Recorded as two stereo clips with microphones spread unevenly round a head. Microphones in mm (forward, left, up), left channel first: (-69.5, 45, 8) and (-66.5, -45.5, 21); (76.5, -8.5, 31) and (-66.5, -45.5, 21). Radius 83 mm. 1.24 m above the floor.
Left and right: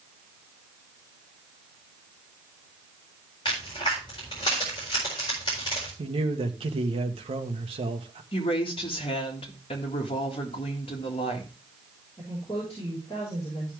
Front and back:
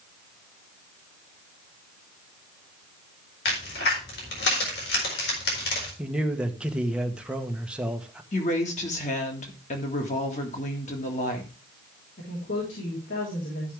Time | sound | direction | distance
3.5 | a crack | 30° left | 4.5 m
6.0 | a man speaking | 85° right | 1.2 m
8.3 | a woman speaking | 60° left | 2 m
12.2 | a woman speaking | 25° left | 4.5 m